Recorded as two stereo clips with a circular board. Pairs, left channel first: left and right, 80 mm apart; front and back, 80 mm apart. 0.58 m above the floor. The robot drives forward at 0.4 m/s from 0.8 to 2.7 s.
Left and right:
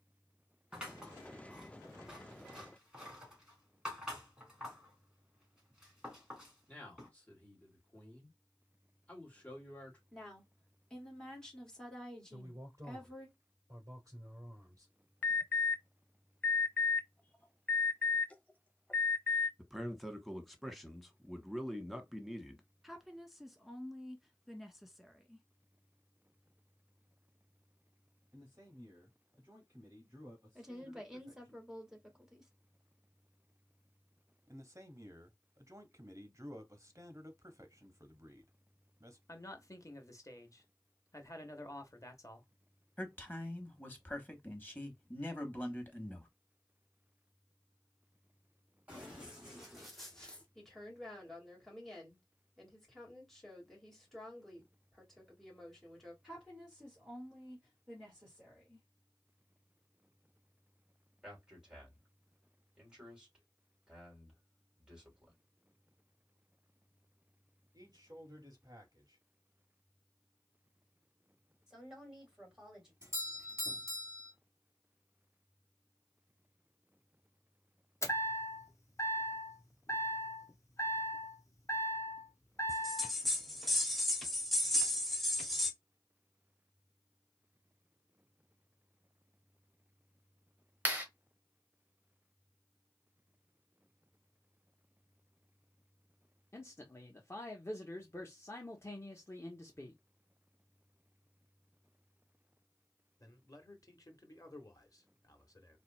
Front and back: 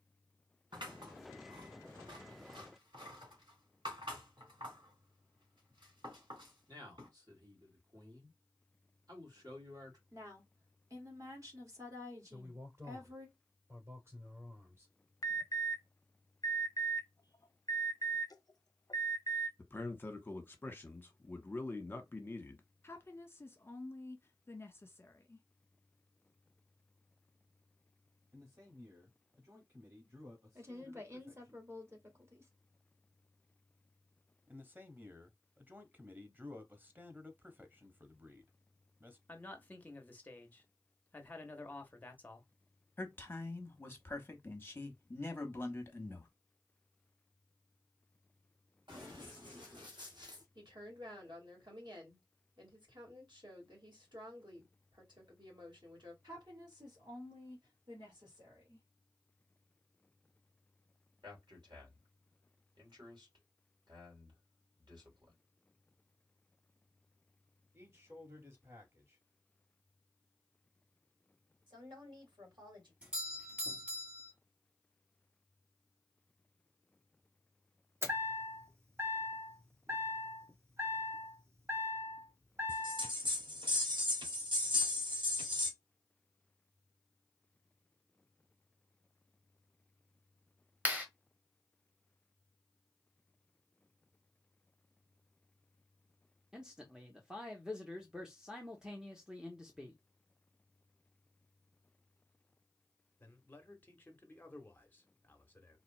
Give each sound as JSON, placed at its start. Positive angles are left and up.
{"t": 0.7, "sound": "scissors", "azimuth_deg": -170, "distance_m": 2.5}
{"t": 6.7, "sound": "a man speaking", "azimuth_deg": 160, "distance_m": 1.8}
{"t": 10.1, "sound": "a woman speaking", "azimuth_deg": 170, "distance_m": 1.6}
{"t": 12.3, "sound": "a man speaking", "azimuth_deg": -130, "distance_m": 3.0}
{"t": 15.2, "sound": "an alarm", "azimuth_deg": 20, "distance_m": 0.6}
{"t": 19.6, "sound": "a man speaking", "azimuth_deg": 0, "distance_m": 0.9}
{"t": 22.8, "sound": "a woman speaking", "azimuth_deg": -5, "distance_m": 0.9}
{"t": 28.3, "sound": "a man speaking", "azimuth_deg": -145, "distance_m": 1.7}
{"t": 30.6, "sound": "a woman speaking", "azimuth_deg": -165, "distance_m": 1.1}
{"t": 34.5, "sound": "a man speaking", "azimuth_deg": -120, "distance_m": 0.8}
{"t": 39.3, "sound": "a man speaking", "azimuth_deg": 60, "distance_m": 0.9}
{"t": 43.0, "sound": "a man speaking", "azimuth_deg": 40, "distance_m": 1.1}
{"t": 48.9, "sound": "running footsteps", "azimuth_deg": -165, "distance_m": 2.5}
{"t": 50.5, "sound": "a woman speaking", "azimuth_deg": 175, "distance_m": 2.0}
{"t": 56.2, "sound": "a woman speaking", "azimuth_deg": -170, "distance_m": 2.0}
{"t": 61.2, "sound": "a man speaking", "azimuth_deg": -170, "distance_m": 2.5}
{"t": 67.7, "sound": "a man speaking", "azimuth_deg": -130, "distance_m": 2.5}
{"t": 71.7, "sound": "a woman speaking", "azimuth_deg": -175, "distance_m": 3.0}
{"t": 73.0, "sound": "a doorbell", "azimuth_deg": -120, "distance_m": 2.0}
{"t": 78.0, "sound": "a chime", "azimuth_deg": 130, "distance_m": 0.9}
{"t": 82.7, "sound": "a bell", "azimuth_deg": 180, "distance_m": 1.0}
{"t": 90.8, "sound": "a clap", "azimuth_deg": -130, "distance_m": 0.9}
{"t": 96.5, "sound": "a man speaking", "azimuth_deg": 105, "distance_m": 0.8}
{"t": 103.2, "sound": "a man speaking", "azimuth_deg": 60, "distance_m": 1.1}